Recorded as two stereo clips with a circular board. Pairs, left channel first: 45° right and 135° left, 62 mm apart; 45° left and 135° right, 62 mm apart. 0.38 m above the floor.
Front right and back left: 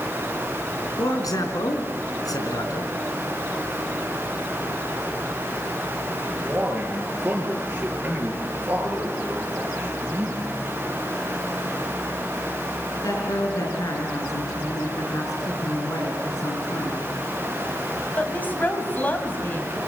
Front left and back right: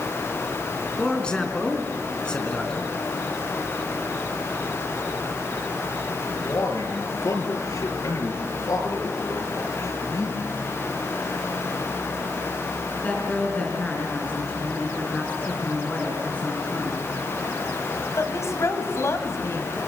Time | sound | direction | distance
1.0 | a man speaking | 30° right | 4 m
6.4 | a man speaking | 70° left | 6 m
13.0 | a woman speaking | 25° right | 4.5 m
18.2 | a woman speaking | 15° left | 3 m